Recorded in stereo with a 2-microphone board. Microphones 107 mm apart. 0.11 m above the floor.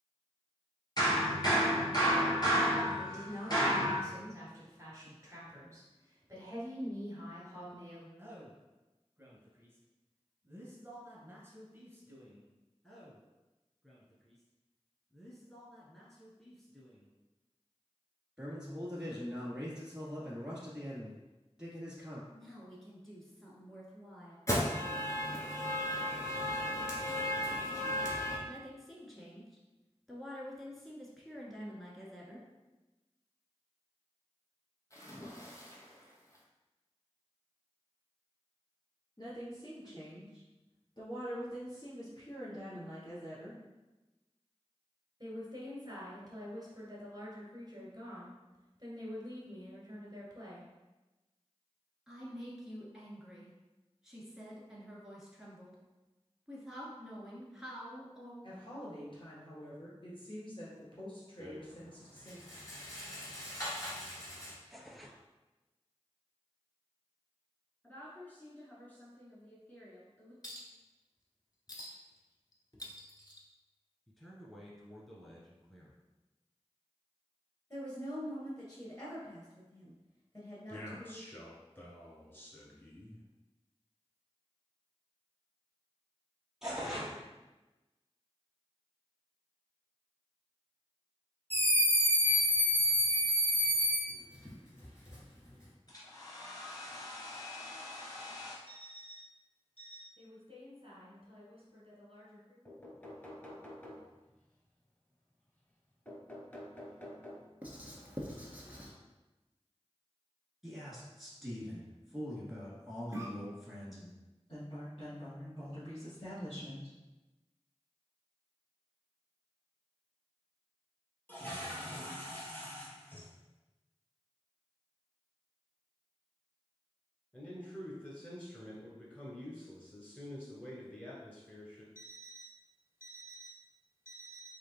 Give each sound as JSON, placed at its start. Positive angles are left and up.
{"t": 1.0, "sound": "hammering", "side_deg": 40, "distance_m": 2.0}
{"t": 3.0, "sound": "a woman speaking", "side_deg": -25, "distance_m": 2.0}
{"t": 8.2, "sound": "a man speaking", "side_deg": -20, "distance_m": 1.4}
{"t": 12.8, "sound": "a man speaking", "side_deg": 5, "distance_m": 1.4}
{"t": 18.4, "sound": "a man speaking", "side_deg": -10, "distance_m": 1.8}
{"t": 22.3, "sound": "a woman speaking", "side_deg": 5, "distance_m": 1.4}
{"t": 24.5, "sound": "an alarm", "side_deg": 30, "distance_m": 1.2}
{"t": 28.5, "sound": "a woman speaking", "side_deg": 0, "distance_m": 1.1}
{"t": 34.9, "sound": "a splash", "side_deg": 30, "distance_m": 1.0}
{"t": 39.2, "sound": "a woman speaking", "side_deg": 40, "distance_m": 2.0}
{"t": 45.2, "sound": "a woman speaking", "side_deg": -35, "distance_m": 1.7}
{"t": 52.1, "sound": "a woman speaking", "side_deg": -5, "distance_m": 1.3}
{"t": 58.4, "sound": "a woman speaking", "side_deg": 50, "distance_m": 2.0}
{"t": 61.4, "sound": "a rattle", "side_deg": 35, "distance_m": 1.9}
{"t": 64.7, "sound": "tearing paper", "side_deg": 0, "distance_m": 0.5}
{"t": 67.8, "sound": "a woman speaking", "side_deg": 15, "distance_m": 1.1}
{"t": 70.4, "sound": "a clink", "side_deg": 35, "distance_m": 0.9}
{"t": 74.1, "sound": "a man speaking", "side_deg": 5, "distance_m": 1.4}
{"t": 77.7, "sound": "a woman speaking", "side_deg": 35, "distance_m": 1.8}
{"t": 80.7, "sound": "a man speaking", "side_deg": 20, "distance_m": 1.3}
{"t": 86.6, "sound": "tearing paper", "side_deg": -5, "distance_m": 1.8}
{"t": 91.5, "sound": "a scream", "side_deg": 20, "distance_m": 1.8}
{"t": 94.1, "sound": "writing", "side_deg": 25, "distance_m": 2.0}
{"t": 95.9, "sound": "a hair dryer", "side_deg": 35, "distance_m": 1.3}
{"t": 98.7, "sound": "an alarm clock", "side_deg": 60, "distance_m": 1.7}
{"t": 100.2, "sound": "a woman speaking", "side_deg": -50, "distance_m": 1.6}
{"t": 102.7, "sound": "knocking", "side_deg": 15, "distance_m": 1.0}
{"t": 107.6, "sound": "writing", "side_deg": -15, "distance_m": 1.0}
{"t": 110.6, "sound": "a man speaking", "side_deg": 0, "distance_m": 1.6}
{"t": 113.1, "sound": "a cough", "side_deg": -25, "distance_m": 1.3}
{"t": 114.5, "sound": "a woman speaking", "side_deg": 45, "distance_m": 2.0}
{"t": 121.3, "sound": "a toilet flushing", "side_deg": 20, "distance_m": 1.1}
{"t": 127.3, "sound": "a man speaking", "side_deg": 15, "distance_m": 1.1}
{"t": 131.9, "sound": "an alarm clock", "side_deg": -25, "distance_m": 0.7}